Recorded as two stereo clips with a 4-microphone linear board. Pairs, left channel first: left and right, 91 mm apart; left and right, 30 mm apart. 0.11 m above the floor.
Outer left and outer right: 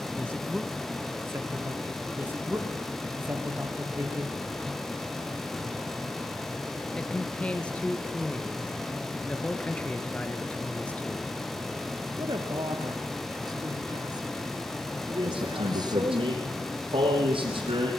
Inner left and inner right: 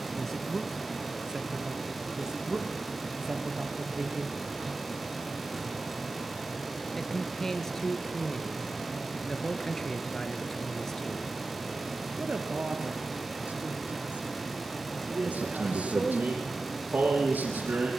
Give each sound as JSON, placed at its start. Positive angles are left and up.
{"t": 0.2, "sound": "a man speaking", "side_deg": 15, "distance_m": 1.1}
{"t": 2.2, "sound": "a man speaking", "side_deg": -20, "distance_m": 4.0}
{"t": 7.0, "sound": "a man speaking", "side_deg": 15, "distance_m": 1.4}
{"t": 12.2, "sound": "a woman speaking", "side_deg": -50, "distance_m": 2.5}
{"t": 15.2, "sound": "a man speaking", "side_deg": -70, "distance_m": 5.0}